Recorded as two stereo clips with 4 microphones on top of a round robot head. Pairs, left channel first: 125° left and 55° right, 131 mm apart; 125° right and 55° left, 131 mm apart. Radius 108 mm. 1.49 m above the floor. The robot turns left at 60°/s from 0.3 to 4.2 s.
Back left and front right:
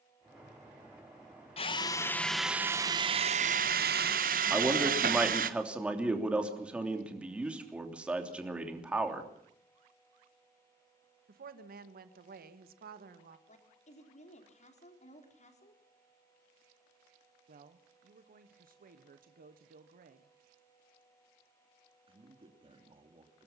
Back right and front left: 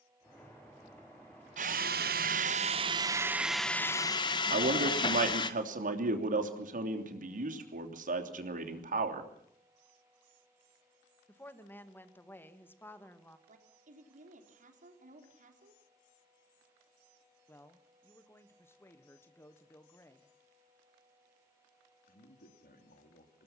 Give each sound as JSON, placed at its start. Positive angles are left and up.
{"t": 1.6, "sound": "a drill", "azimuth_deg": 85, "distance_m": 0.7}
{"t": 4.5, "sound": "a man speaking", "azimuth_deg": 30, "distance_m": 3.0}
{"t": 11.3, "sound": "a woman speaking", "azimuth_deg": -50, "distance_m": 1.9}
{"t": 13.5, "sound": "a woman speaking", "azimuth_deg": 85, "distance_m": 3.5}
{"t": 17.5, "sound": "a man speaking", "azimuth_deg": -55, "distance_m": 1.4}
{"t": 22.1, "sound": "a man speaking", "azimuth_deg": -110, "distance_m": 3.0}